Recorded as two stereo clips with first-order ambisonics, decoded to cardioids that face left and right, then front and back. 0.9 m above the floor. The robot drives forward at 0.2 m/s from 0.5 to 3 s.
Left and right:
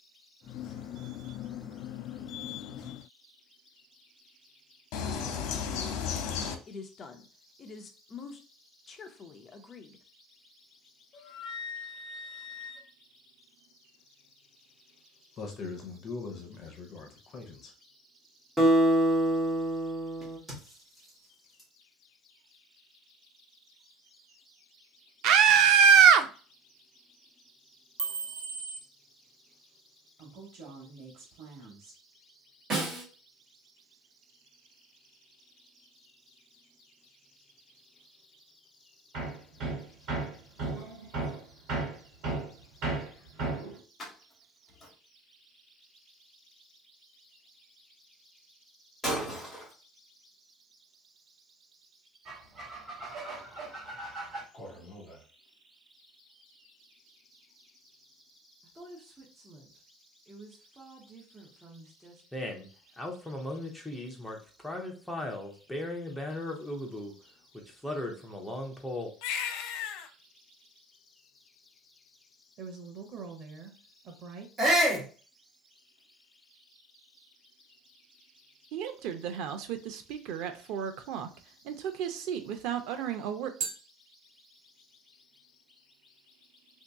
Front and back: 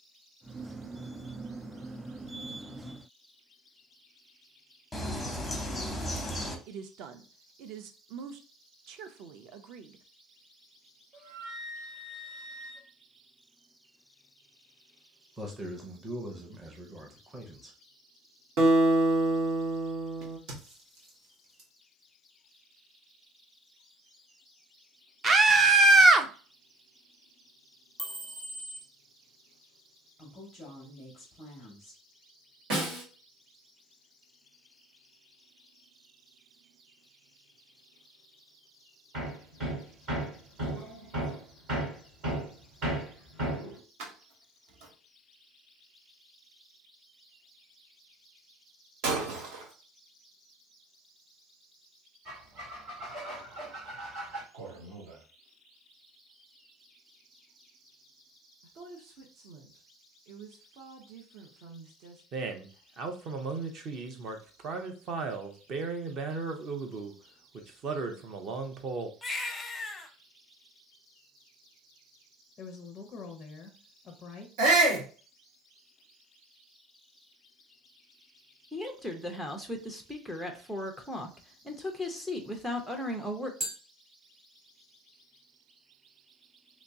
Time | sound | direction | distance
4.9 | a bird | 85° left | 0.6 m
6.7 | a woman speaking | 155° left | 0.5 m
11.1 | a flute | 150° left | 1.3 m
15.4 | a man speaking | 110° left | 0.7 m
18.6 | a guitar | 170° right | 1.1 m
20.2 | a crack | 170° right | 1.6 m
25.2 | a scream | 110° right | 0.5 m
28.0 | a chime | 80° right | 1.0 m
30.2 | a woman speaking | 70° right | 1.1 m
32.7 | a snare drum | 145° right | 2.5 m
39.1 | hammering | 130° right | 2.5 m
44.0 | keys jangling | 160° left | 1.4 m
49.0 | breaking glass | 175° left | 1.4 m
52.2 | a squeak | 145° right | 2 m
54.5 | a man speaking | 165° left | 1.6 m
58.6 | a woman speaking | 165° right | 0.8 m
62.3 | a man speaking | 175° left | 0.6 m
69.2 | a baby crying | 80° left | 0.6 m
72.6 | a woman speaking | 60° right | 0.7 m
74.6 | a shout | 165° right | 1.8 m
78.7 | a woman speaking | 90° right | 0.6 m
83.6 | tapping | 105° right | 1.4 m